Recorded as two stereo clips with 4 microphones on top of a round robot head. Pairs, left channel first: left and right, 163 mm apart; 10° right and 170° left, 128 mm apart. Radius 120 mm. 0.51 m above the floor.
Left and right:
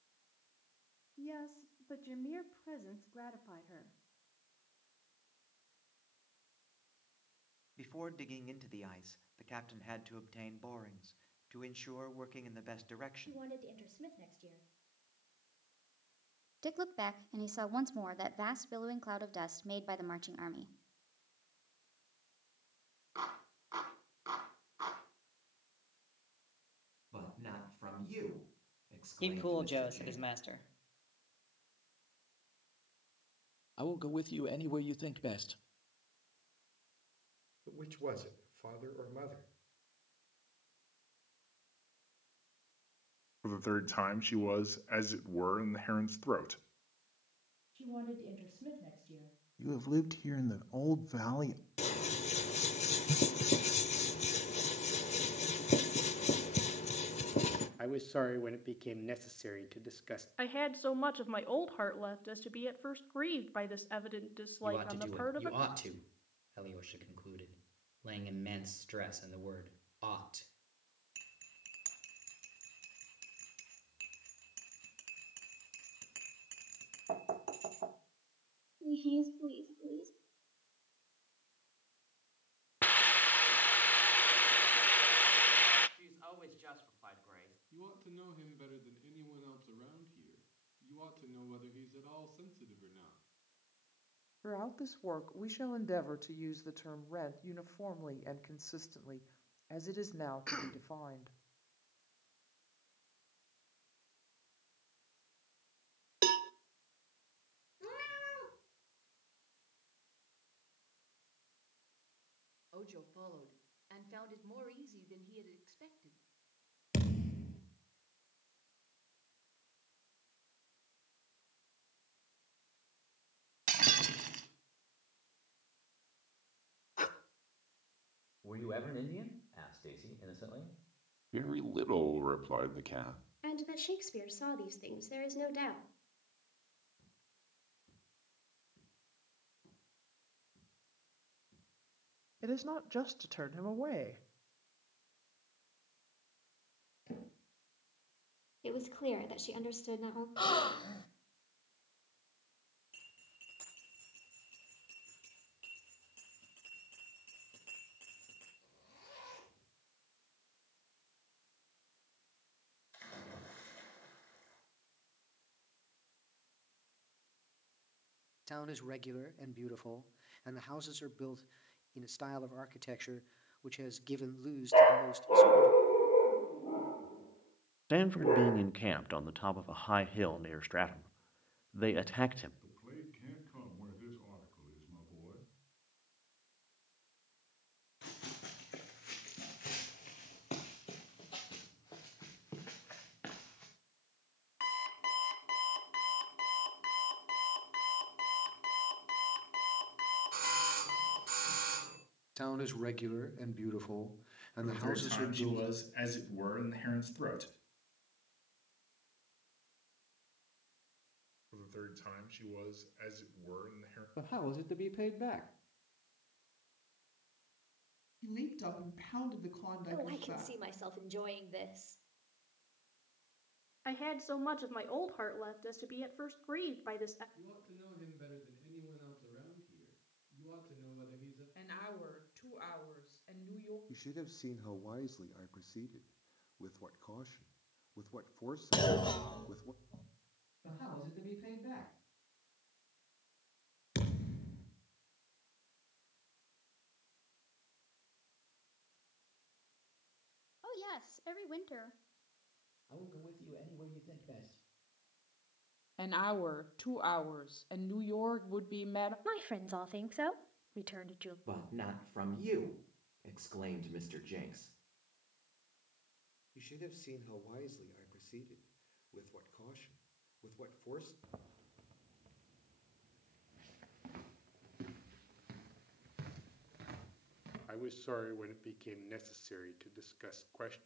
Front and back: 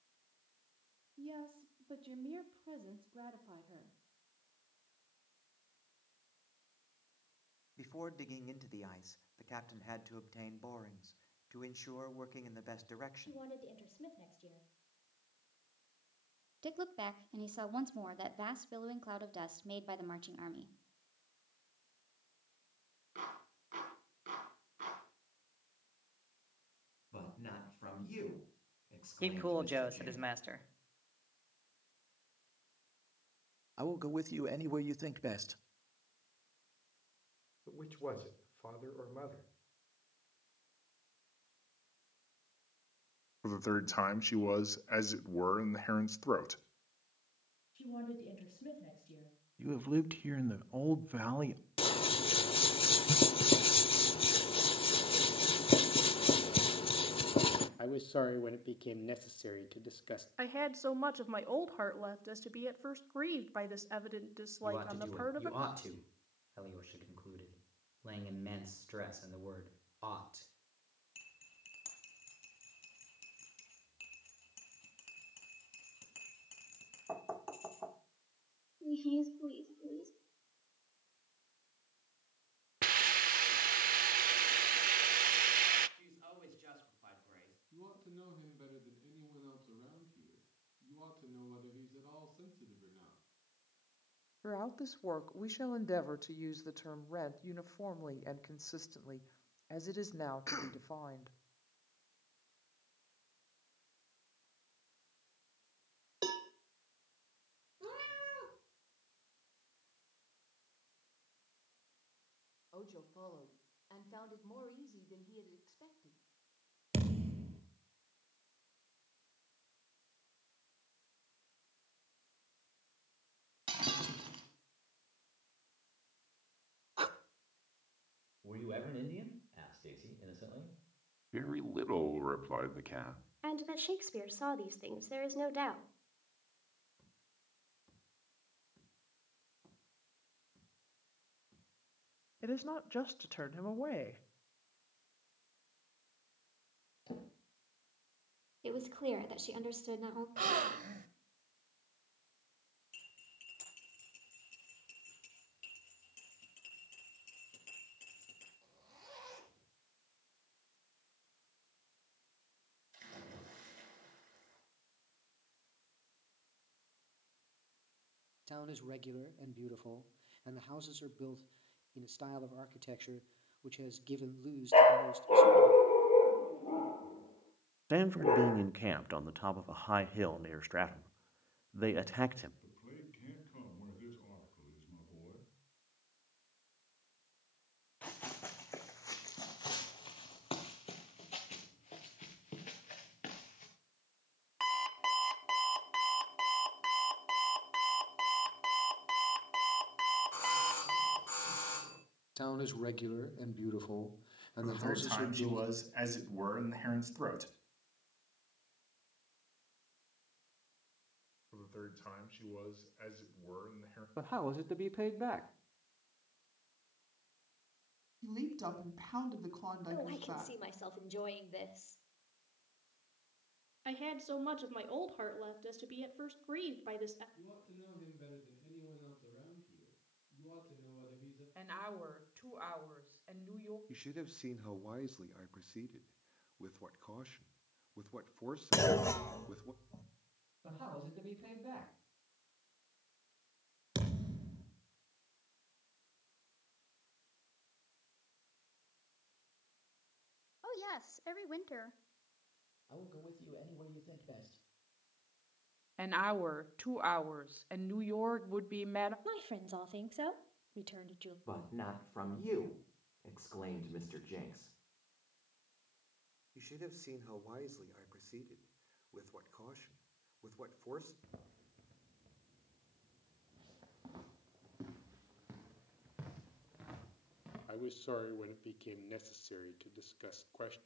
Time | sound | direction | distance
1.2 | a woman speaking | 160° left | 1.5 m
7.8 | a man speaking | 10° left | 1.3 m
13.2 | a woman speaking | 55° right | 1.9 m
16.6 | a woman speaking | 150° right | 0.9 m
23.1 | a clap | 160° right | 4 m
27.1 | a man speaking | 35° right | 7 m
29.2 | a man speaking | 105° left | 1.3 m
33.8 | a man speaking | 120° left | 0.8 m
37.7 | a man speaking | 90° right | 2.5 m
43.4 | a man speaking | 30° left | 0.8 m
47.8 | a woman speaking | 30° right | 3.5 m
49.6 | a man speaking | 115° left | 0.7 m
51.8 | scissors | 35° left | 0.7 m
57.8 | a man speaking | 5° left | 0.9 m
60.4 | a woman speaking | 150° left | 1.2 m
64.6 | a man speaking | 120° right | 2.5 m
71.2 | cutlery clinking | 65° right | 2 m
77.1 | knocking | 110° right | 0.7 m
78.8 | a woman speaking | 90° right | 1.2 m
82.8 | a hiss | 170° left | 0.5 m
86.0 | a woman speaking | 170° right | 5.5 m
87.7 | a man speaking | 135° right | 4 m
94.4 | a woman speaking | 35° left | 1.0 m
100.5 | a cough | 15° left | 1.1 m
106.2 | a cowbell | 125° right | 0.6 m
107.8 | a cat meowing | 120° left | 4.5 m
112.7 | a woman speaking | 75° right | 2 m
116.9 | a thud | 130° left | 2.5 m
123.7 | breaking glass | 130° right | 1.3 m
127.0 | breathing | 125° left | 0.9 m
128.4 | a man speaking | 160° left | 2.5 m
131.3 | a man speaking | 120° right | 1.1 m
133.4 | a woman speaking | 95° left | 1.9 m
137.0 | footsteps | 85° left | 8 m
142.4 | a woman speaking | 55° right | 0.8 m
147.1 | a drawer | 40° left | 4 m
148.6 | a woman speaking | 135° left | 2 m
150.4 | a gasp | 155° left | 0.8 m
152.9 | cutlery clinking | 10° right | 9 m
158.6 | a zipper | 110° left | 7 m
162.9 | a splash | 165° left | 9 m
168.5 | a man speaking | straight behind | 1.0 m
174.7 | a dog barking | 25° left | 3.5 m
177.9 | a man speaking | 150° left | 0.8 m
182.6 | a man speaking | straight ahead | 6 m
188.0 | running footsteps | 65° left | 3 m
194.6 | an alarm clock | 80° left | 2.0 m
200.3 | a doorbell | 85° right | 3.5 m
202.4 | a man speaking | 10° left | 1.6 m
204.6 | a man speaking | 105° left | 3.5 m
211.5 | a man speaking | 95° right | 1.9 m
214.2 | a man speaking | 95° left | 1.0 m
218.2 | a woman speaking | 110° left | 4 m
219.9 | a woman speaking | 45° right | 1.5 m
223.8 | a woman speaking | 160° left | 1.5 m
227.3 | a man speaking | 55° right | 7.5 m
231.6 | a woman speaking | 95° left | 2.5 m
233.9 | a man speaking | 100° left | 1.0 m
238.7 | a clunk | 45° left | 1.7 m
240.6 | a man speaking | 125° left | 9.5 m
243.9 | a thud | 115° left | 4 m
250.6 | a woman speaking | 40° left | 0.9 m
252.9 | a man speaking | 30° left | 2.5 m
256.0 | a woman speaking | 105° left | 0.9 m
259.2 | a woman speaking | 170° right | 0.9 m
261.5 | a man speaking | 85° right | 1.9 m
266.6 | a man speaking | 105° left | 2 m
271.2 | footsteps | 155° right | 2 m
277.7 | a man speaking | 5° left | 1.3 m